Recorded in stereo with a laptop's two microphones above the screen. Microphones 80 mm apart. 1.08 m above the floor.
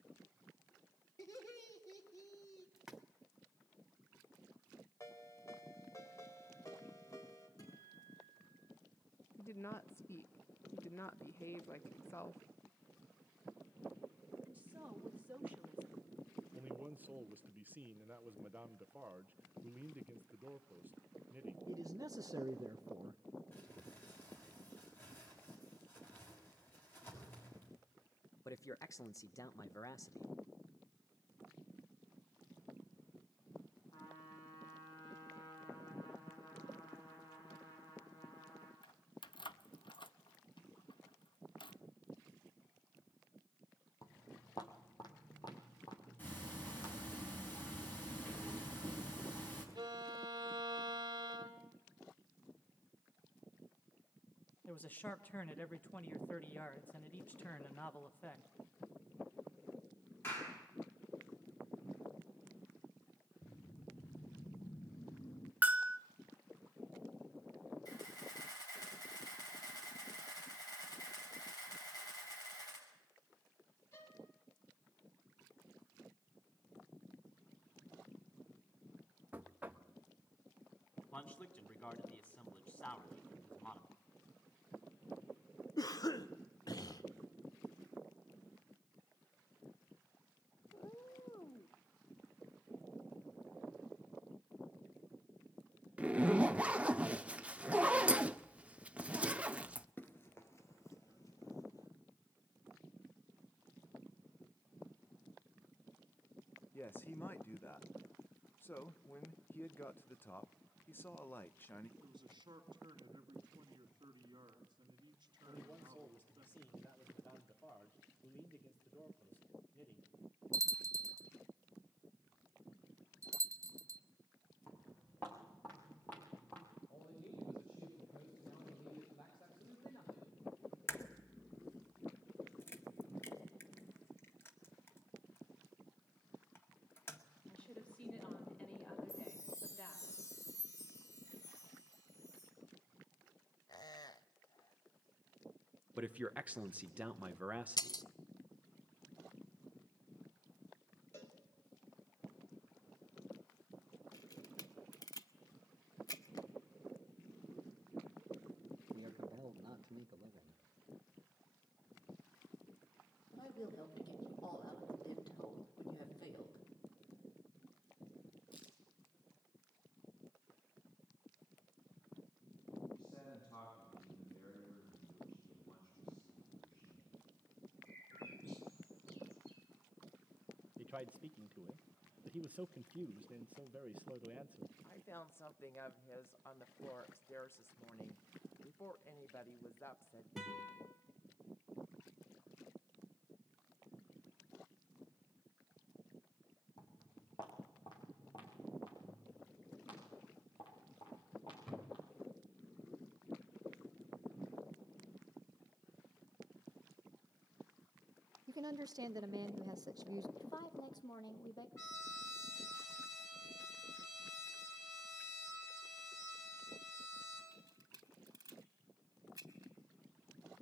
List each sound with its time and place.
1.2 s laughter: 45° left (ahead or behind), 3.5 m
2.8 s a splash: 5° right (ahead or behind), 1.0 m
5.0 s a ringtone: 40° left (ahead or behind), 2.5 m
7.6 s a guitar: 50° left (ahead or behind), 6 m
9.4 s a woman speaking: 30° left (ahead or behind), 0.5 m
14.4 s a woman speaking: 20° right (ahead or behind), 1.9 m
16.5 s a man speaking: 25° right (ahead or behind), 0.8 m
21.7 s a man speaking: 50° right (ahead or behind), 0.7 m
23.5 s crumpling: 25° left (ahead or behind), 6.5 m
28.4 s a man speaking: 40° left (ahead or behind), 0.7 m
33.9 s a trumpet: 60° left (ahead or behind), 5 m
38.8 s keys jangling: 80° left, 0.7 m
44.0 s footsteps: 50° left (ahead or behind), 1.8 m; by 47.0 s 70° left (ahead or behind), 3.5 m
46.2 s ticking: 25° left (ahead or behind), 4 m
49.8 s a violin: 65° right (ahead or behind), 1.7 m
54.7 s a man speaking: 20° left (ahead or behind), 1.1 m
60.2 s a clap: 30° left (ahead or behind), 8 m
63.4 s a whoosh: 30° left (ahead or behind), 0.7 m
65.6 s a bell: 15° right (ahead or behind), 0.6 m
67.8 s a camera shutter: 50° left (ahead or behind), 7.5 m
73.9 s a violin: 40° left (ahead or behind), 6 m
79.3 s knocking: 20° right (ahead or behind), 0.7 m
81.1 s a man speaking: 20° left (ahead or behind), 3 m
85.8 s a cough: 50° left (ahead or behind), 0.7 m
90.7 s a cat meowing: 45° left (ahead or behind), 0.9 m
96.0 s a zipper: 15° right (ahead or behind), 0.7 m
100.0 s running footsteps: 25° left (ahead or behind), 1.1 m; by 101.9 s 50° left (ahead or behind), 2 m
106.7 s a man speaking: 25° left (ahead or behind), 0.7 m
112.0 s a man speaking: 75° right (ahead or behind), 2.5 m
115.5 s a man speaking: 25° left (ahead or behind), 2.5 m
120.5 s a bell: 40° right (ahead or behind), 0.6 m
124.7 s footsteps: 35° left (ahead or behind), 5 m; by 126.7 s 20° left (ahead or behind), 5.5 m
126.9 s a man speaking: 85° left, 6.5 m
130.9 s a crack: 30° left (ahead or behind), 1.9 m
137.5 s a woman speaking: 15° left (ahead or behind), 3.5 m
139.1 s a chime: 45° left (ahead or behind), 2.5 m
143.7 s a squeak: 55° left (ahead or behind), 0.7 m
146.0 s a man speaking: 20° right (ahead or behind), 1.0 m
147.8 s breaking glass: 55° left (ahead or behind), 0.5 m
151.1 s a cowbell: 35° left (ahead or behind), 2.5 m
154.1 s a camera shutter: 50° left (ahead or behind), 1.0 m
158.9 s a man speaking: 80° right, 1.0 m
163.3 s a woman speaking: 65° left (ahead or behind), 4 m
168.5 s a crack: 85° left, 6 m
172.9 s a man speaking: 60° left (ahead or behind), 9 m
177.8 s a bird: 30° left (ahead or behind), 7 m
180.8 s a man speaking: 20° right (ahead or behind), 0.9 m
184.8 s a woman speaking: 30° left (ahead or behind), 0.8 m
190.4 s a guitar: centre (ahead or behind), 3.5 m
196.8 s footsteps: 65° left (ahead or behind), 3.5 m; by 202.0 s 70° left (ahead or behind), 9 m
201.7 s a thud: 5° left (ahead or behind), 4 m
208.5 s a woman speaking: 55° right (ahead or behind), 0.9 m
210.4 s a woman speaking: 55° left (ahead or behind), 1.1 m
211.8 s a trumpet: 35° left (ahead or behind), 7.5 m
217.5 s a camera shutter: 45° right (ahead or behind), 3 m